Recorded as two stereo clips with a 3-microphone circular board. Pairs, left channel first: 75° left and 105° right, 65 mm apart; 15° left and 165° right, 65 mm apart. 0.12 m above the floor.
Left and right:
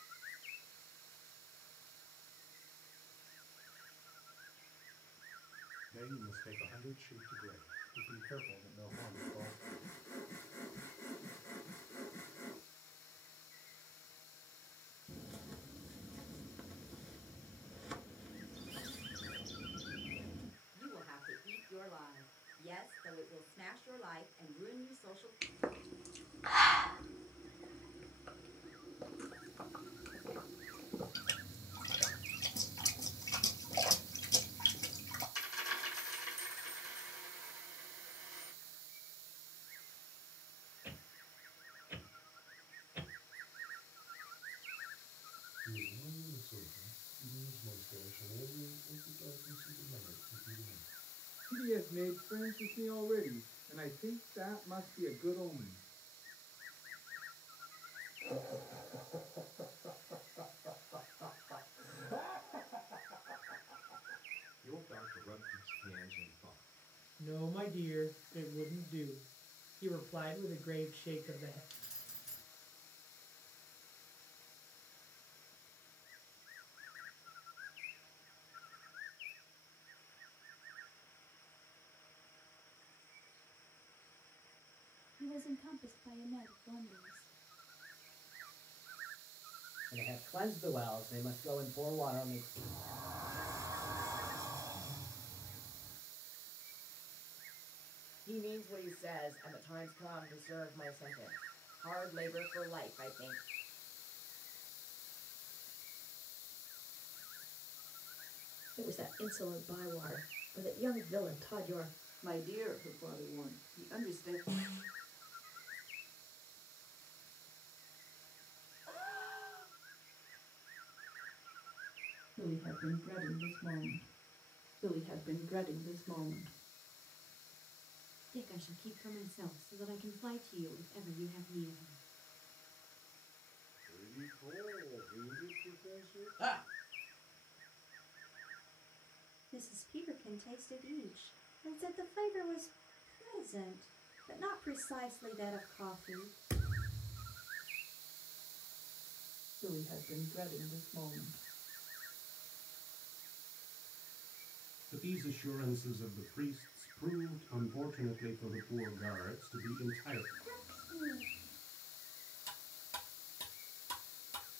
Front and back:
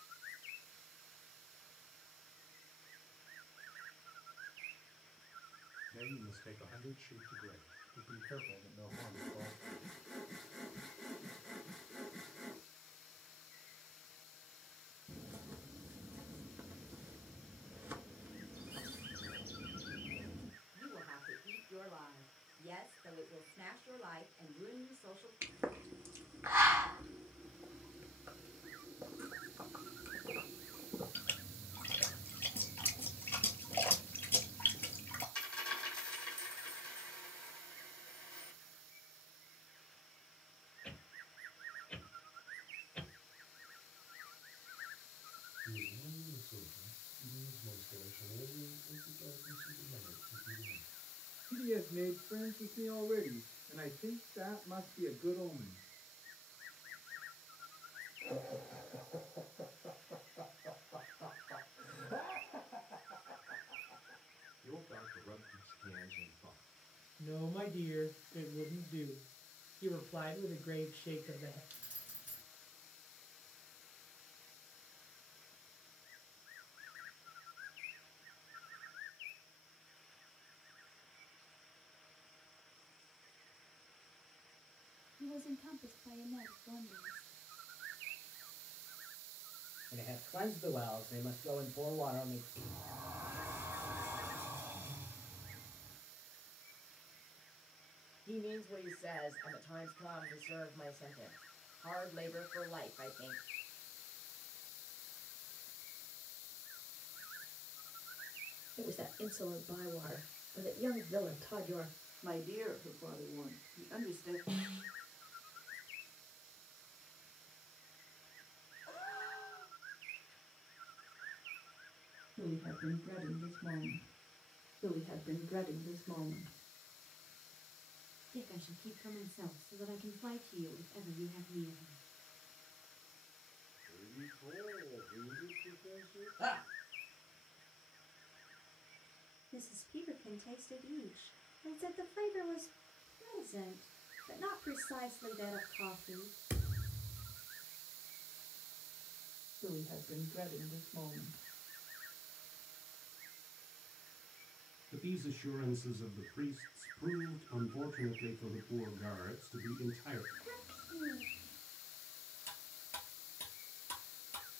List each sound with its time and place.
5.9 s a man speaking: 85° right, 1.2 m; by 9.8 s 80° left, 1.9 m
8.9 s sawing: 100° left, 0.6 m
15.1 s a bird: 170° left, 0.7 m
20.7 s a woman speaking: 175° left, 1.4 m
25.4 s a pop: 160° left, 0.8 m
31.1 s a splash: 65° left, 0.6 m
35.4 s a dropped coin: 85° left, 1.7 m
40.8 s a whoosh: 50° right, 0.6 m
45.6 s a man speaking: 75° left, 2.5 m
51.5 s a man speaking: 165° right, 1.3 m
58.2 s laughter: 70° left, 1.5 m
64.6 s a man speaking: 30° left, 1.6 m
67.2 s a woman speaking: 40° left, 1.3 m
71.7 s keys jangling: 175° right, 1.0 m
85.2 s a woman speaking: 130° right, 1.2 m
89.9 s a man speaking: 65° left, 2 m
92.5 s a sliding door: 120° right, 1.2 m
98.3 s a woman speaking: 80° left, 1.4 m
108.8 s a woman speaking: 170° right, 1.4 m
112.2 s a woman speaking: 175° right, 1.3 m
114.5 s a snare drum: 125° left, 0.6 m
118.9 s a gasp: 10° left, 1.3 m
122.4 s a woman speaking: 150° left, 2.5 m
124.8 s a woman speaking: 45° left, 1.6 m
128.3 s a woman speaking: 175° right, 1.1 m
133.9 s a man speaking: 10° right, 2.0 m
136.4 s a shout: 145° left, 2.0 m
139.5 s a woman speaking: 45° left, 1.4 m
146.5 s a thud: 125° right, 0.9 m
149.6 s a woman speaking: 65° left, 2 m
154.9 s a man speaking: 165° right, 1.4 m
160.3 s a child speaking: 100° right, 0.8 m
162.5 s cutlery clinking: 55° left, 1.3 m